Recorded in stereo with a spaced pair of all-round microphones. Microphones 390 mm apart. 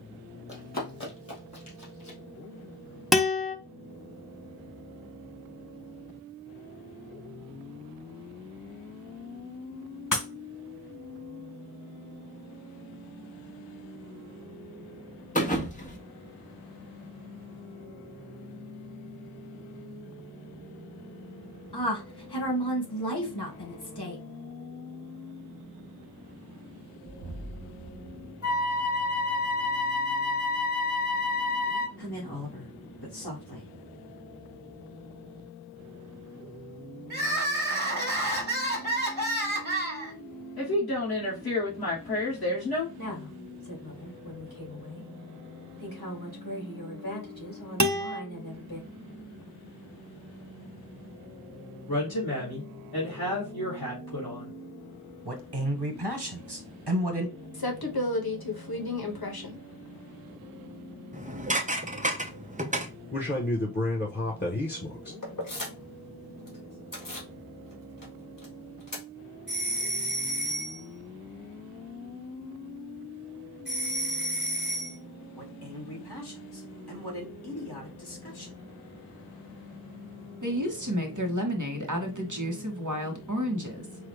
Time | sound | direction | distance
0.5 | running footsteps | 15° left (ahead or behind) | 1.8 m
3.1 | a guitar | centre (ahead or behind) | 0.8 m
10.1 | breaking glass | 50° left (ahead or behind) | 2.0 m
15.3 | a thud | 20° left (ahead or behind) | 0.9 m
21.7 | a woman speaking | 80° left | 1.7 m
27.1 | an explosion | 50° left (ahead or behind) | 3 m
28.4 | a flute | 50° left (ahead or behind) | 2.5 m
32.0 | a woman speaking | 80° left | 1.5 m
37.1 | crying | 25° left (ahead or behind) | 1.4 m
40.6 | a woman speaking | 70° left (ahead or behind) | 1.7 m
43.0 | a woman speaking | 60° left (ahead or behind) | 1.9 m
47.8 | a guitar | 45° right (ahead or behind) | 0.8 m
51.9 | a woman speaking | 70° left (ahead or behind) | 1.6 m
55.2 | a man speaking | 80° right | 1.0 m
57.5 | a woman speaking | 65° left (ahead or behind) | 1.1 m
61.1 | dishes clattering | 20° right (ahead or behind) | 0.5 m
63.1 | a man speaking | 25° left (ahead or behind) | 0.7 m
65.2 | keys jangling | 55° left (ahead or behind) | 1.6 m
69.5 | a doorbell | 25° right (ahead or behind) | 0.9 m
75.3 | a man speaking | 75° left (ahead or behind) | 1.8 m
80.4 | a woman speaking | 50° right (ahead or behind) | 1.0 m